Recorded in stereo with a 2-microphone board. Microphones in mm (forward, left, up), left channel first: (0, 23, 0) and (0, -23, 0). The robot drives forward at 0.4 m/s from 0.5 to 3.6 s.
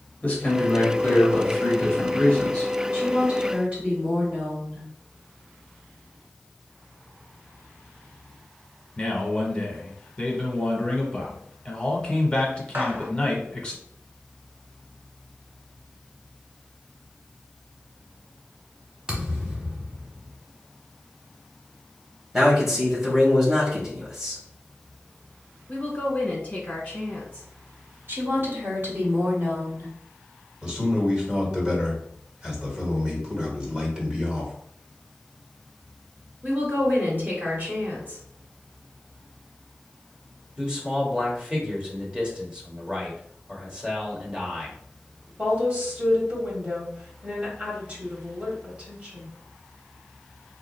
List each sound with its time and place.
0.2 s a man speaking: 30° left (ahead or behind), 1.6 m; by 2.7 s 20° left (ahead or behind), 2 m
2.9 s a woman speaking: 25° right (ahead or behind), 2 m
9.0 s a man speaking: 20° left (ahead or behind), 0.8 m
12.7 s a gunshot: 40° right (ahead or behind), 1.0 m
19.1 s a thud: 15° right (ahead or behind), 1.1 m
22.3 s a man speaking: 10° right (ahead or behind), 1.8 m
25.7 s a woman speaking: 25° left (ahead or behind), 1.2 m
28.1 s a woman speaking: 45° right (ahead or behind), 1.5 m
30.6 s a man speaking: 15° right (ahead or behind), 1.3 m
36.4 s a woman speaking: 35° right (ahead or behind), 1.4 m
40.6 s a man speaking: 20° right (ahead or behind), 1.0 m
45.4 s a woman speaking: 25° right (ahead or behind), 1.5 m